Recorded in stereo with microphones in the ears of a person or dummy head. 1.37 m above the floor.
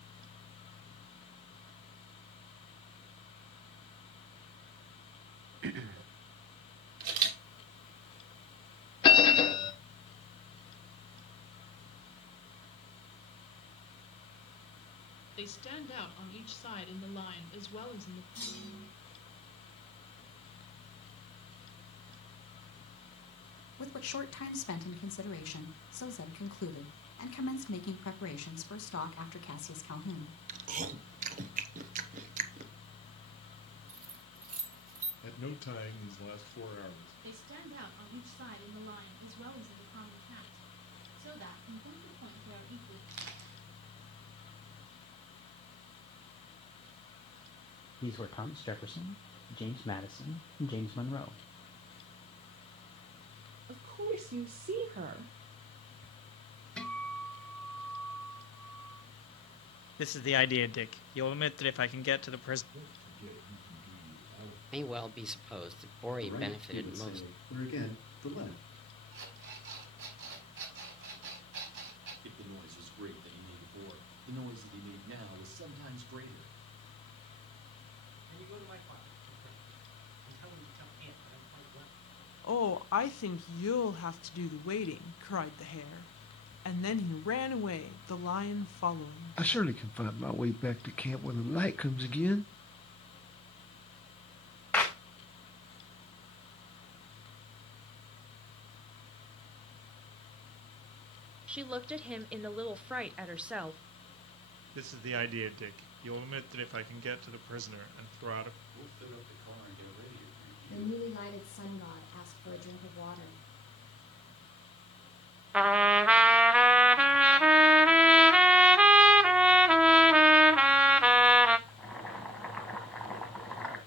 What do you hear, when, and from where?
5.6 s throat clearing: 55° right (ahead or behind), 0.7 m
7.0 s a camera shutter: 50° right (ahead or behind), 4.5 m
9.0 s a bell: 30° left (ahead or behind), 1.0 m
15.4 s a woman speaking: 35° left (ahead or behind), 1.5 m
18.4 s a clunk: 5° left (ahead or behind), 4.5 m
23.8 s a woman speaking: 75° left (ahead or behind), 1.7 m
30.5 s chewing: 45° right (ahead or behind), 1.2 m
33.9 s keys jangling: 50° right (ahead or behind), 2.5 m
35.2 s a man speaking: 55° left (ahead or behind), 1.2 m
37.2 s a woman speaking: 60° right (ahead or behind), 3 m
43.1 s crushing: 65° right (ahead or behind), 1.9 m
48.0 s a man speaking: 20° left (ahead or behind), 0.7 m
53.7 s a woman speaking: 45° right (ahead or behind), 0.9 m
56.8 s a guitar: 5° left (ahead or behind), 1.1 m
60.0 s a man speaking: 70° left (ahead or behind), 0.5 m
62.7 s a man speaking: 45° right (ahead or behind), 4.5 m
64.7 s a man speaking: 5° right (ahead or behind), 0.7 m
66.2 s a man speaking: 75° left (ahead or behind), 2.5 m
69.1 s an alarm clock: 75° right (ahead or behind), 5.5 m
72.2 s a man speaking: 80° right, 2.5 m
78.3 s a man speaking: 80° right, 7 m
82.4 s a woman speaking: 85° left, 0.8 m
89.4 s a man speaking: 5° left (ahead or behind), 0.7 m
94.7 s a clap: 10° left (ahead or behind), 1.6 m
101.5 s a woman speaking: 5° right (ahead or behind), 0.7 m
104.8 s a man speaking: 75° right (ahead or behind), 0.9 m
108.7 s a man speaking: 85° right, 6 m
110.7 s a woman speaking: 60° left (ahead or behind), 2 m
115.5 s a trumpet: 10° right (ahead or behind), 0.7 m
121.7 s boiling: centre (ahead or behind), 2 m